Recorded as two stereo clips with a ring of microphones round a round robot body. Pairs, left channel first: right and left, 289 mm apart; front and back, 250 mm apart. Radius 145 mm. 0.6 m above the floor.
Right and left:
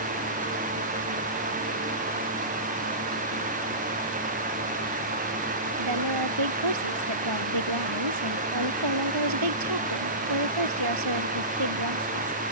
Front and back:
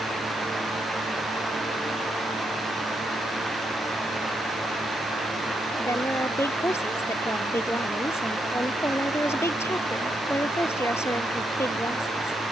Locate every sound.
5.8 s a woman speaking: 80° left